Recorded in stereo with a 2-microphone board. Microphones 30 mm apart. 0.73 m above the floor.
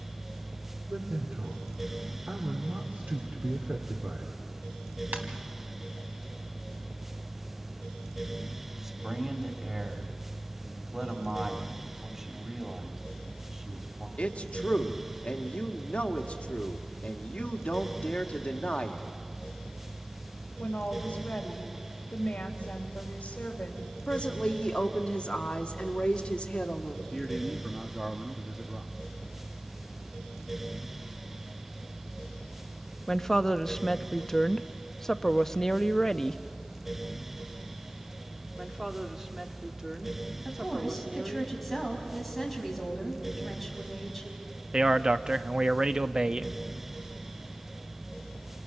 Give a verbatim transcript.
The mentor. Alan not stoop to be affected by it. Spring into air, it fled a mile before she realized that she was walking. It's true, and you know it's true, and you don't dare to deny it. When all was ready, the man sent for his servant. Presently he opened his eyes and raised his head a little. Peered in from out Garland to visit Rock. When Father De Smet returned, supper was nearly ready. When Father De Smet returned, of course, the church itself is centuries older, drenched with age. They are, Doctor, and we are ready to obey you.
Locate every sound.
0.9 s a man speaking: 70° right (ahead or behind), 2 m
5.1 s a ringtone: 90° right, 2.5 m
8.8 s a man speaking: 15° right (ahead or behind), 1.7 m
14.2 s a man speaking: 50° left (ahead or behind), 1.4 m
20.6 s a woman speaking: 55° left (ahead or behind), 3.5 m
24.1 s a woman speaking: 40° left (ahead or behind), 1.9 m
27.0 s a man speaking: centre (ahead or behind), 1.0 m
33.1 s a woman speaking: 15° left (ahead or behind), 0.6 m
38.6 s a woman speaking: 15° right (ahead or behind), 1.4 m
40.5 s a woman speaking: centre (ahead or behind), 4 m
44.7 s a man speaking: 25° right (ahead or behind), 0.7 m